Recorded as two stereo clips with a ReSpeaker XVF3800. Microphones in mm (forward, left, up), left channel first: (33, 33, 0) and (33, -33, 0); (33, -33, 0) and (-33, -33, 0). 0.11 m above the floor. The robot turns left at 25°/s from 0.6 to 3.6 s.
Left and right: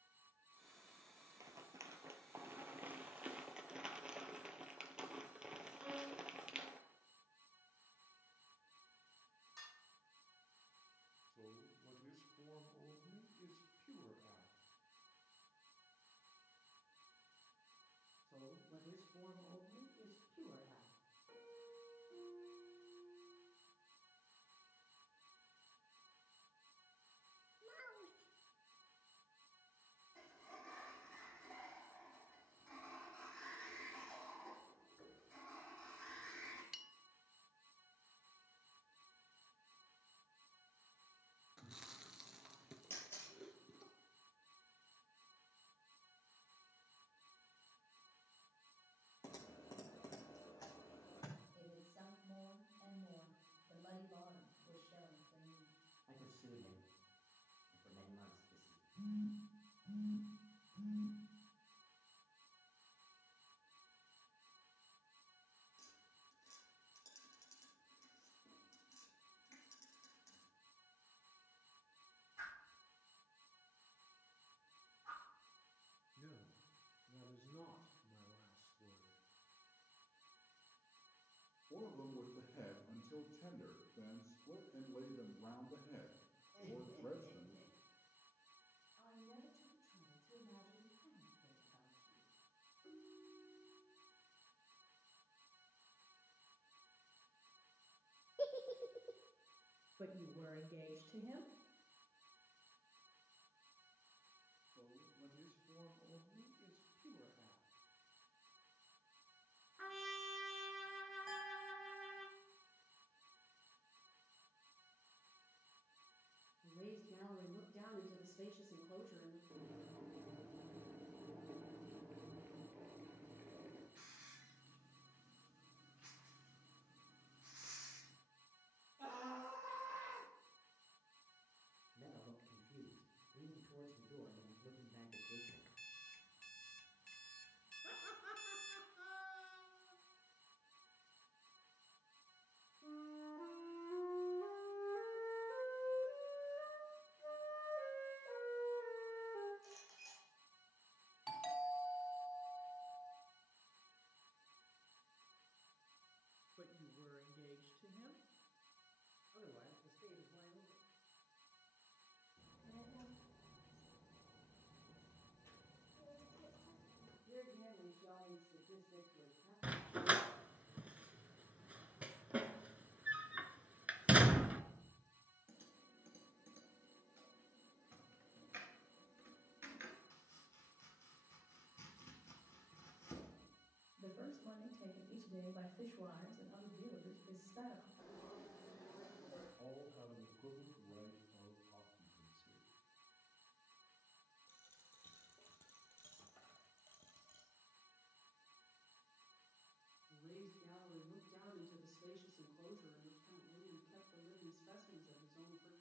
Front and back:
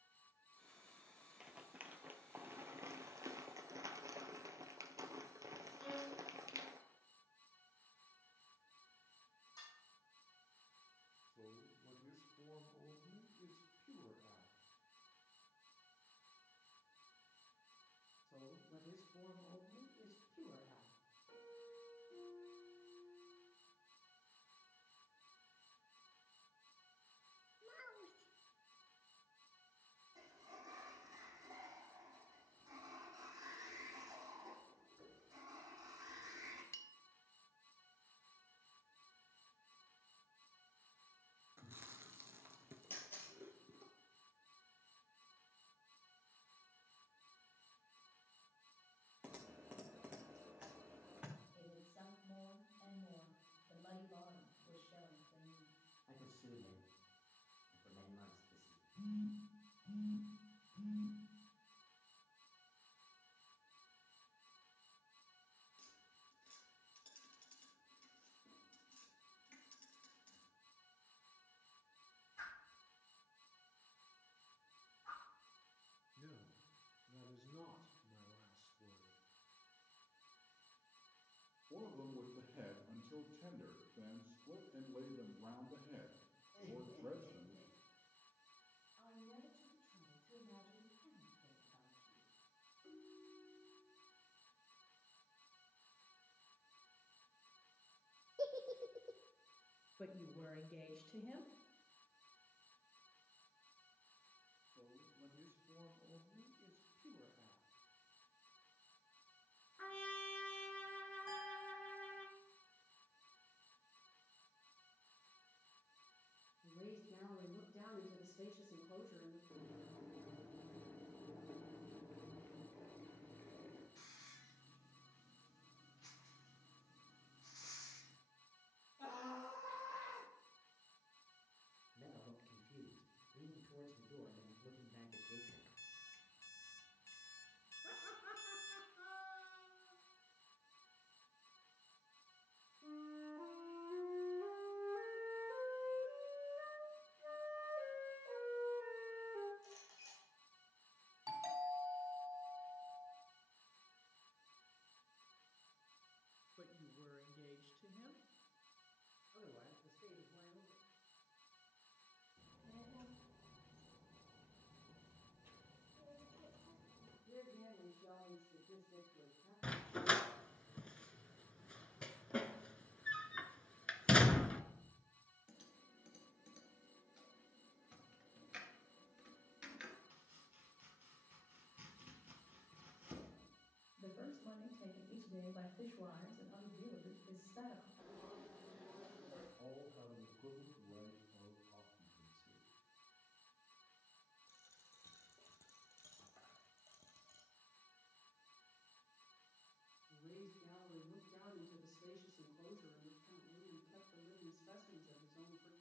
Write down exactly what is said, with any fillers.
So, what is form only is pure act. So, what is form only is pure act. Mouse! It had sunk more and more. The muddy bottom was showing beneath. I could swim in, and for many months to see. No, that is not my last word. Boil them with the head until tender, then split and lay them round the head, or dredge them with... I never took the trouble to imagine anything about you. But you were engaged to him? So, what is form only is pure act. The raised gallery looked down into the spacious enclosure and looked... Meta looked confused, leaning towards the door and then looking back at Jason. But you were engaged to him? Otherwise, the stage is wide open. Here again, we show these statistics with The first money taken each day by fishwives and other dealers is spat upon. All have an equivalent right of occupancy. The raised gallery looked down into the spacious enclosure in which Count William kept the living specimens of his own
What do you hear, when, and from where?
1.4 s a rattle: 110° right, 0.9 m; by 6.8 s 165° right, 0.9 m
5.8 s a violin: 70° right, 0.5 m
9.6 s dishes clattering: 5° left, 4 m
11.3 s a man speaking: 5° left, 2 m
18.3 s a man speaking: 35° right, 3 m
21.3 s a piano: 20° right, 6 m
27.6 s a child speaking: 120° right, 0.7 m
30.1 s a sliding door: 165° left, 3 m
36.7 s a bell: 10° right, 0.6 m
41.6 s chewing: 165° right, 1.0 m
42.9 s a camera shutter: 50° left, 3 m
49.2 s typing on a keyboard: 105° left, 1.7 m
51.5 s a woman speaking: 60° right, 4 m
56.1 s a man speaking: 40° right, 4 m
59.0 s a phone buzzing: 70° right, 2.5 m
65.8 s tapping: 65° left, 3 m
72.4 s a whoosh: 45° right, 6 m
76.2 s a man speaking: 100° left, 1.1 m
81.7 s a man speaking: 120° left, 2.5 m
86.5 s laughter: 40° right, 5 m
89.0 s a woman speaking: 70° left, 3.5 m
92.8 s a ringtone: 85° left, 3.5 m
98.4 s a giggle: 150° left, 1.0 m
100.0 s a woman speaking: 80° right, 1.6 m
104.7 s a man speaking: 145° right, 1.8 m
109.8 s a trumpet: straight ahead, 1.4 m
111.3 s a clink: 5° right, 3.5 m
116.6 s a woman speaking: 25° left, 3 m
119.5 s boiling: 35° right, 2 m
124.0 s a hiss: 20° right, 5 m
129.0 s a scream: 35° right, 4 m
131.9 s a man speaking: 105° right, 2 m
135.1 s an alarm clock: 10° left, 1.1 m
137.8 s laughter: 5° right, 1.2 m
142.8 s a flute: 120° left, 2 m
149.6 s a clink: straight ahead, 4 m
151.3 s a doorbell: 165° left, 3 m
156.6 s a woman speaking: 90° right, 1.1 m
159.3 s a man speaking: 40° right, 1.8 m
162.4 s a child speaking: 130° left, 1.7 m
167.3 s a man speaking: 30° right, 4.5 m
169.6 s a dog barking: 55° right, 0.6 m
175.5 s typing on a keyboard: 110° right, 1.9 m
180.1 s chopping: 120° left, 2 m
184.0 s a woman speaking: 55° right, 4.5 m
188.0 s frying: 70° left, 2.5 m
189.6 s a man speaking: 175° right, 2.5 m
194.5 s a dropped coin: 40° left, 1.4 m
200.1 s a woman speaking: 5° left, 4 m